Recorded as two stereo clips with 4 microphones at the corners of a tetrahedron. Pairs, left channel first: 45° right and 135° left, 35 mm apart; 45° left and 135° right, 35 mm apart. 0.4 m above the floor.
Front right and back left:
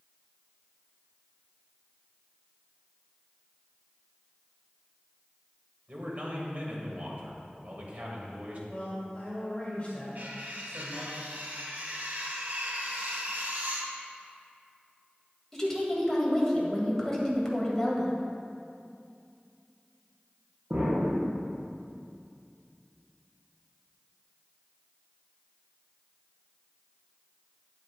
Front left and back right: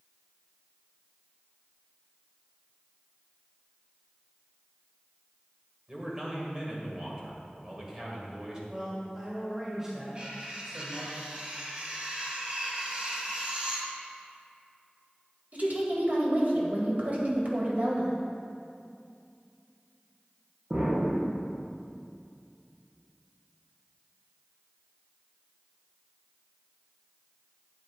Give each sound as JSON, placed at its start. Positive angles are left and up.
{"t": 5.9, "sound": "a man speaking", "azimuth_deg": 165, "distance_m": 1.9}
{"t": 8.7, "sound": "a man speaking", "azimuth_deg": -75, "distance_m": 1.9}
{"t": 10.2, "sound": "cutlery clinking", "azimuth_deg": 165, "distance_m": 1.6}
{"t": 15.5, "sound": "a woman speaking", "azimuth_deg": -125, "distance_m": 1.9}
{"t": 20.7, "sound": "an explosion", "azimuth_deg": 180, "distance_m": 3.0}